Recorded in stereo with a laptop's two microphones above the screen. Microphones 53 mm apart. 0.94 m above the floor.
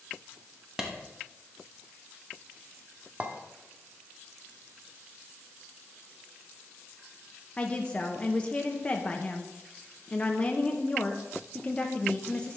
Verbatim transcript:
I did so, and was hid and fed by him, and on landing at New York, he conducted me to Mississippi.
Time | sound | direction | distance
0.8 | a clap | 15° right (ahead or behind) | 1.0 m
3.2 | a clink | 35° right (ahead or behind) | 1.3 m
7.6 | a woman speaking | 25° left (ahead or behind) | 0.9 m